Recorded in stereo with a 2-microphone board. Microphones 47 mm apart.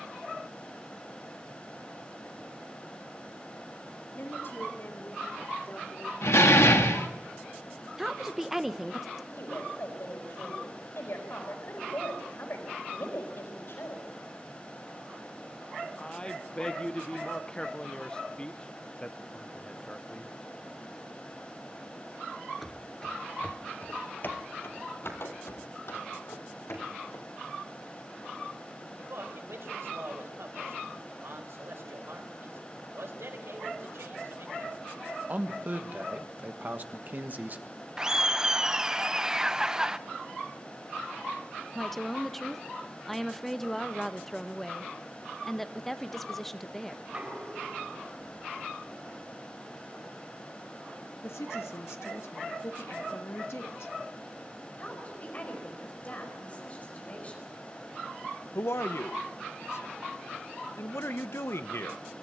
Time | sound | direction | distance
4.2 | a woman speaking | 55° left (ahead or behind) | 3 m
6.2 | a door slam | 85° left | 1.6 m
8.0 | a woman speaking | 10° right (ahead or behind) | 0.8 m
9.3 | a woman speaking | 60° left (ahead or behind) | 4 m
16.0 | a man speaking | 20° left (ahead or behind) | 0.6 m
22.6 | running footsteps | centre (ahead or behind) | 1.1 m
29.0 | a man speaking | 70° right (ahead or behind) | 4.5 m
35.3 | a man speaking | 40° right (ahead or behind) | 1.3 m
38.0 | laughter | 10° right (ahead or behind) | 0.8 m
41.8 | a woman speaking | 5° left (ahead or behind) | 0.7 m
47.1 | knocking | 20° right (ahead or behind) | 4.5 m
51.2 | a woman speaking | 70° left (ahead or behind) | 1.2 m
54.8 | a woman speaking | 30° left (ahead or behind) | 4.5 m
58.5 | a man speaking | 70° left (ahead or behind) | 0.8 m